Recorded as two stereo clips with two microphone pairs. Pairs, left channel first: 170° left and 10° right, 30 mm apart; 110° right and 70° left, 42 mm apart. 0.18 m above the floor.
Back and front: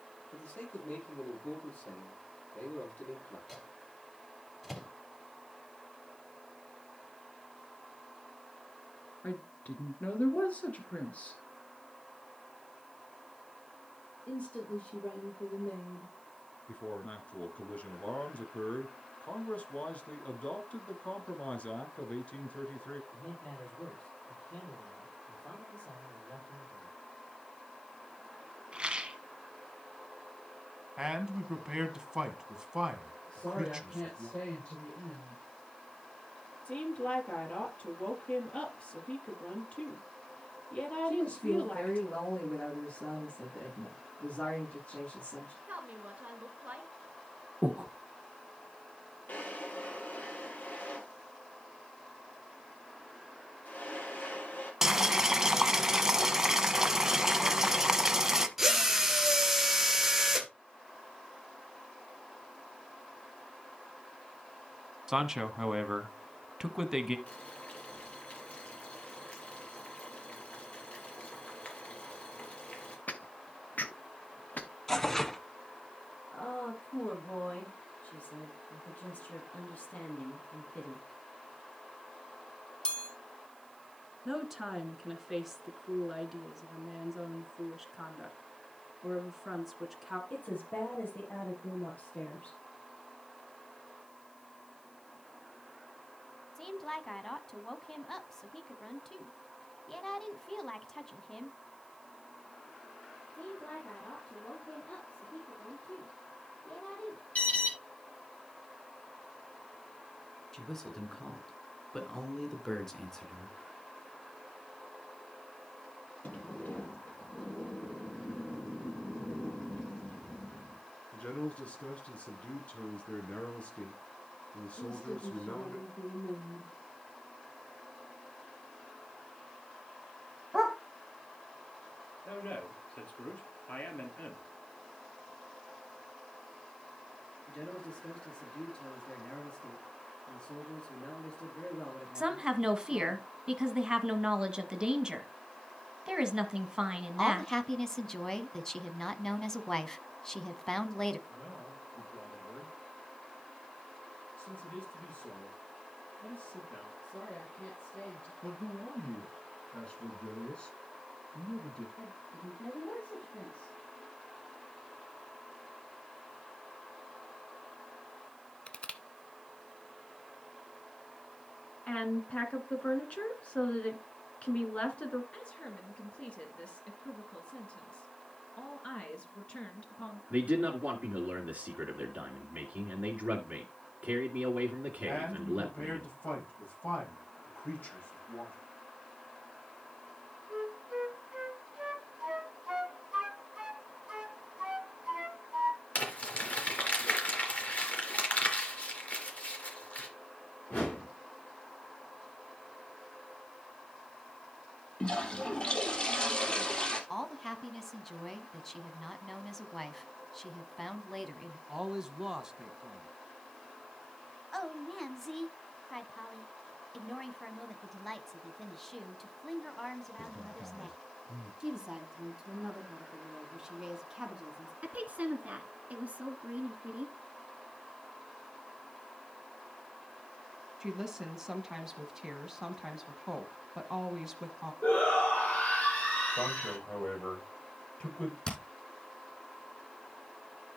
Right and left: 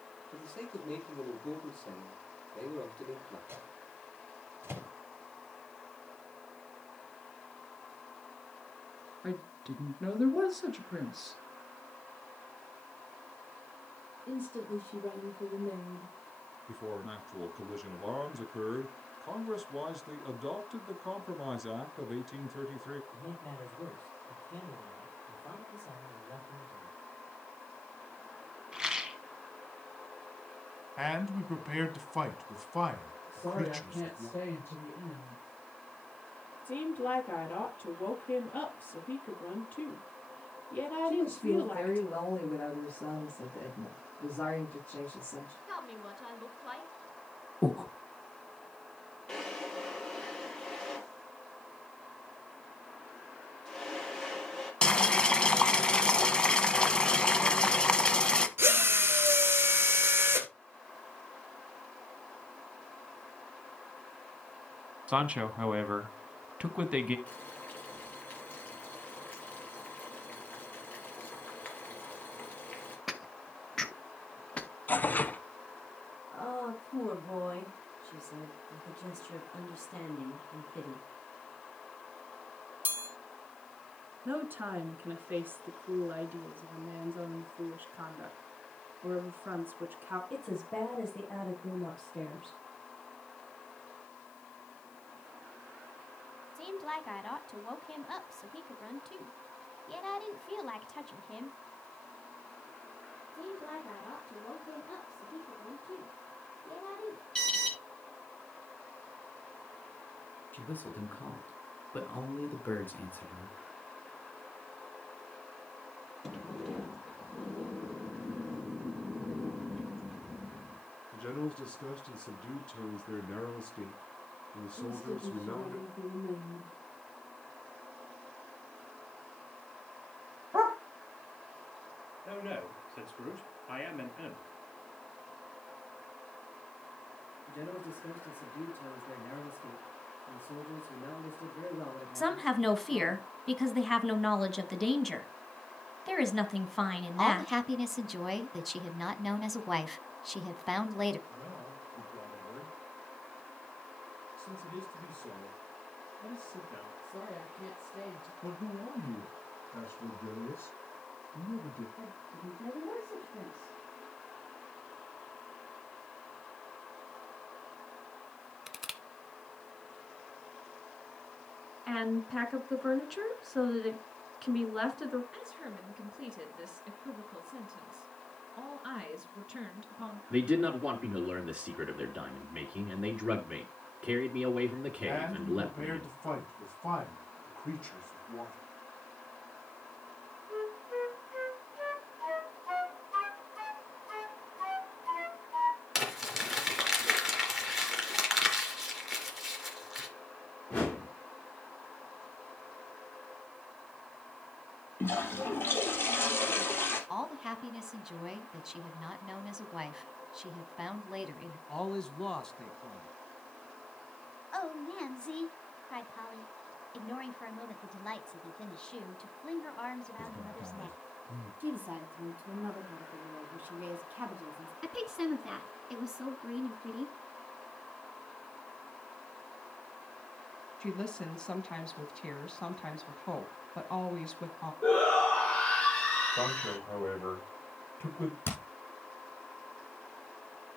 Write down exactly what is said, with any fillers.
For the sake of making them important sound, they were often in clutter. I didn't know there was such a prince. Instantly she ran for the maid. Before an actual collision of arms occurred, Congress wisely adopted the Compromise Act of eighteen thirty-three. To make matters worse, the Canada the final design was left in the dark. And we prepared to fight with fire. Sorry, I can't stay until the end. Seemed like I'd ought to woke him up so he could run too. Yet I she didn't feel like very lonely without her son, said Edna, desiring to change the subject. Tell me what I look like. Oh. Sancho, however, took what they gave. Oh, poor boy, she said, with a gesture of understanding and pity. No time can efface the cruel ideas of a man's own foolish conduct, or of affronts which cow- It's as bad as the attic room upstairs. Seemed like I'd ought to woke him up so he could run too. Yet I didn't feel like touching him. Seemed like I'd ought to woke him up so he could run too. Yet I didn't. She whistled and called, but only the birds answered her. The generals discussed in subdued tones their narrow escape. And the soldiers who nodded. Oh no, said Scrooge. I am an imp. The generals discussed in subdued tones their narrow escape, and the soldiers who now understood very well what had happened. Some have no fear, because they have no knowledge of the danger. There is nothing fine in that. All the happiness and joy that she had not known as a wife, she had found later. Since it is to be so, let us sit down. Sorry, I can't stay. But who are you? asked Virgilius. You never did. I didn't know there was such a prince. And pack up the furniture so that it can be left at the... As Herman completed this equivocal sentence, all eyes were turned upon... They did not want me to learn the secret of their diamond making, and they drugged me. Carried me away from the cave and, and left me. Prepared to fight with fire, the creatures of water. All the happiness and joy that she had not known as a wife, she had found later in... All is lost, they claim. Oh, Nancy, cried Polly, ignoring for a moment the delights of the finished shoe to fling her arms around her mother's neck. She decided to move to another part of the world where she raised cabbages and... I picked some of that. It was so green and pretty. She listened, sometimes with tears, sometimes with hope, but always with hope. Sancho, however, took with...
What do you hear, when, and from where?
0.3 s a man speaking: 175° right, 5 m
3.5 s a microwave: 85° left, 3.5 m
9.2 s a woman speaking: 160° left, 2 m
14.3 s a woman speaking: 155° right, 9.5 m
16.7 s a man speaking: 155° left, 1.9 m
23.1 s a man speaking: 155° right, 7.5 m
28.7 s a rattle: 10° left, 1.3 m
31.0 s a man speaking: 5° right, 1.5 m
33.3 s a woman speaking: 145° right, 5.5 m
36.6 s a woman speaking: 160° right, 4.5 m
41.0 s a woman speaking: 165° right, 9.5 m
45.7 s a woman speaking: 10° right, 2.5 m
47.6 s breathing: 10° right, 1.2 m
49.3 s a drawer: 175° left, 3 m
54.8 s boiling: 75° right, 1.1 m
58.6 s a drill: 70° left, 1.3 m
65.1 s a man speaking: 55° left, 1.2 m
67.3 s boiling: 160° right, 4 m
73.1 s footsteps: 150° left, 1.3 m; by 74.7 s 170° right, 1.5 m
74.9 s tearing paper: 125° right, 0.8 m
76.3 s a woman speaking: 160° right, 4.5 m
82.8 s a chime: 110° left, 2.5 m
84.2 s a woman speaking: 80° left, 2 m
90.3 s a woman speaking: 175° right, 3.5 m
96.5 s a woman speaking: 170° right, 1.0 m
103.3 s a woman speaking: 155° right, 5 m
107.3 s an alarm: straight behind, 4 m
110.5 s a man speaking: 125° right, 2.5 m
116.2 s a sliding door: 165° left, 3 m
121.1 s a man speaking: 170° right, 2 m
124.8 s a woman speaking: 160° right, 8 m
130.5 s a dog barking: 75° left, 3 m
132.2 s a man speaking: 175° left, 4 m
137.5 s a man speaking: 140° right, 2.5 m
142.2 s a woman speaking: 30° right, 1.5 m
147.2 s a woman speaking: 155° left, 1.0 m
151.3 s a man speaking: 170° right, 9 m
157.0 s a woman speaking: 170° right, 3.5 m
158.4 s a man speaking: 140° right, 6 m
162.0 s a woman speaking: 160° right, 6 m
168.7 s crushing: 150° left, 0.8 m
171.9 s a woman speaking: 160° left, 2.5 m
175.3 s a woman speaking: 135° left, 2.5 m
180.3 s a man speaking: 10° left, 2.5 m
185.1 s a man speaking: 170° right, 7.5 m
190.5 s a flute: 15° left, 1.2 m
195.9 s crumpling: 150° left, 3.5 m
200.7 s a whoosh: 170° right, 6.5 m
205.0 s a toilet flushing: 140° right, 3.5 m
207.1 s a woman speaking: 120° left, 1.1 m
211.7 s a man speaking: 60° right, 1.1 m
214.5 s a woman speaking: 130° right, 1.1 m
220.2 s a man speaking: 60° left, 2.5 m
221.6 s a woman speaking: 55° left, 2.5 m
224.8 s a woman speaking: 10° right, 1.6 m
230.8 s a woman speaking: 75° right, 1.3 m
234.8 s a shout: 175° right, 6 m
236.3 s a man speaking: 145° right, 6 m
238.5 s hammering: 135° right, 4.5 m